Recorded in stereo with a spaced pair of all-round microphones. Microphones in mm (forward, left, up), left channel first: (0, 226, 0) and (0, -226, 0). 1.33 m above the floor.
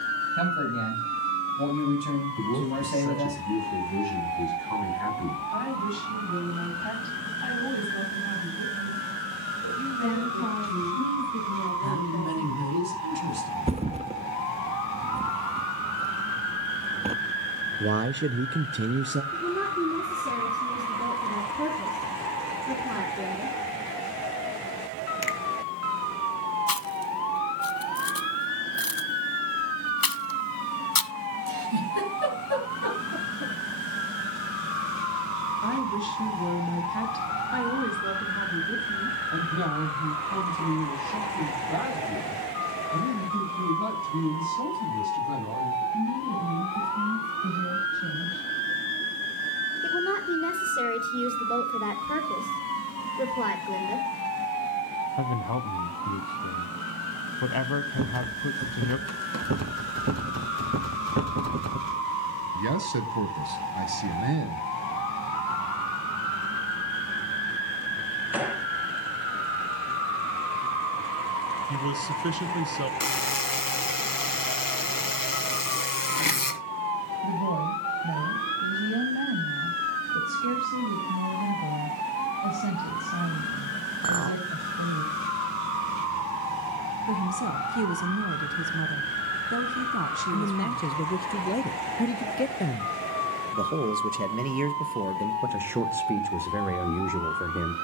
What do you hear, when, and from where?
0.4 s a man speaking: 85° right, 7.5 m
2.4 s a man speaking: 80° right, 9.5 m
5.5 s a woman speaking: 75° right (ahead or behind), 6 m
10.0 s a woman speaking: 70° right (ahead or behind), 4 m
11.8 s a man speaking: 85° right, 4 m
13.7 s a thud: 15° right (ahead or behind), 0.7 m
17.8 s a man speaking: 25° right (ahead or behind), 0.6 m
19.3 s a woman speaking: 10° right (ahead or behind), 3.5 m
25.2 s a finger snap: 60° left (ahead or behind), 1.2 m
26.7 s chewing: 55° left (ahead or behind), 0.6 m
31.5 s a giggle: 70° right (ahead or behind), 7 m
35.6 s a woman speaking: 25° right (ahead or behind), 3 m
39.3 s a man speaking: 45° right (ahead or behind), 7 m
45.9 s a woman speaking: 55° right (ahead or behind), 5.5 m
49.8 s a woman speaking: 10° left (ahead or behind), 1.9 m
55.2 s a man speaking: 60° left (ahead or behind), 0.6 m
58.0 s a rattle: 40° right (ahead or behind), 0.7 m
62.5 s a man speaking: 65° right (ahead or behind), 0.8 m
68.3 s a gunshot: 5° right (ahead or behind), 1.3 m
71.7 s a man speaking: 35° right (ahead or behind), 1.0 m
73.0 s a buzzer: 50° left (ahead or behind), 0.8 m
77.2 s a woman speaking: 80° right, 1.7 m
84.0 s a clink: 55° right (ahead or behind), 0.5 m
87.1 s a woman speaking: 45° right (ahead or behind), 1.0 m
90.3 s a man speaking: 20° left (ahead or behind), 0.6 m
93.5 s a man speaking: 20° right (ahead or behind), 0.8 m
95.4 s a man speaking: 5° right (ahead or behind), 1.2 m